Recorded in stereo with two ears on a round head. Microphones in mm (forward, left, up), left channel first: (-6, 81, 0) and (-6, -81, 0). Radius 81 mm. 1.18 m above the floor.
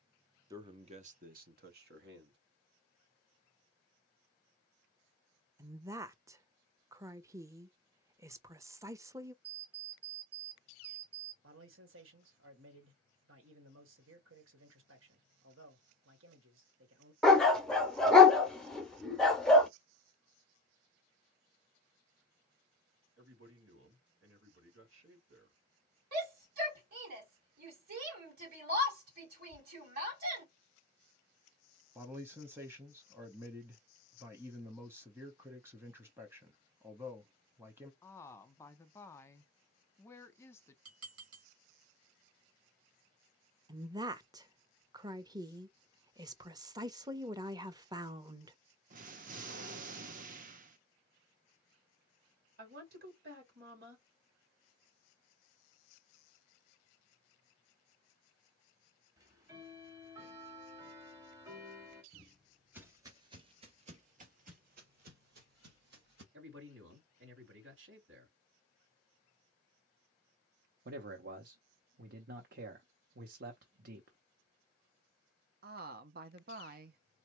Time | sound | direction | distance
0.5 | a man speaking | 20° right (ahead or behind) | 0.6 m
5.6 | a woman speaking | 15° right (ahead or behind) | 0.6 m
9.4 | an alarm clock | 65° right (ahead or behind) | 1.6 m
11.4 | a man speaking | 75° right (ahead or behind) | 1.7 m
17.2 | a dog barking | 5° left (ahead or behind) | 0.8 m
23.2 | a man speaking | 70° right (ahead or behind) | 2.5 m
26.1 | a shout | 50° right (ahead or behind) | 3 m
31.9 | a man speaking | 15° right (ahead or behind) | 0.9 m
38.0 | a woman speaking | 15° left (ahead or behind) | 0.8 m
40.9 | dishes clattering | 85° right | 1.6 m
43.7 | a woman speaking | 20° right (ahead or behind) | 0.7 m
48.9 | an explosion | 45° right (ahead or behind) | 0.7 m
52.6 | a woman speaking | 55° right (ahead or behind) | 2.5 m
59.2 | ticking | 20° right (ahead or behind) | 1.1 m
62.1 | footsteps | 10° left (ahead or behind) | 1.2 m
66.3 | a man speaking | 65° right (ahead or behind) | 3.5 m
70.8 | a man speaking | 55° right (ahead or behind) | 0.8 m
75.6 | a woman speaking | 50° right (ahead or behind) | 0.6 m